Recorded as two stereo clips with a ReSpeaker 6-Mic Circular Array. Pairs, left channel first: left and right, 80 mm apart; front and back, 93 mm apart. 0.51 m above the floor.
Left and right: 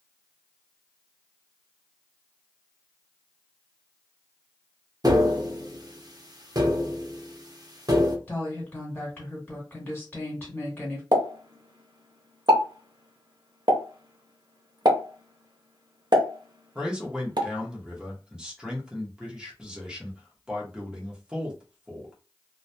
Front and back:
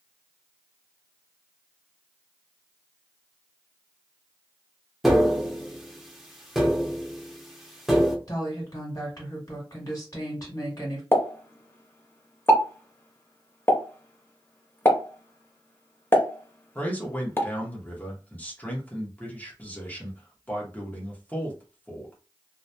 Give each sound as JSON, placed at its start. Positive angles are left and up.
{"t": 5.0, "sound": "tapping", "azimuth_deg": -90, "distance_m": 0.6}
{"t": 8.3, "sound": "a woman speaking", "azimuth_deg": 25, "distance_m": 1.6}
{"t": 11.1, "sound": "a pop", "azimuth_deg": -65, "distance_m": 0.6}
{"t": 16.8, "sound": "a man speaking", "azimuth_deg": -30, "distance_m": 0.8}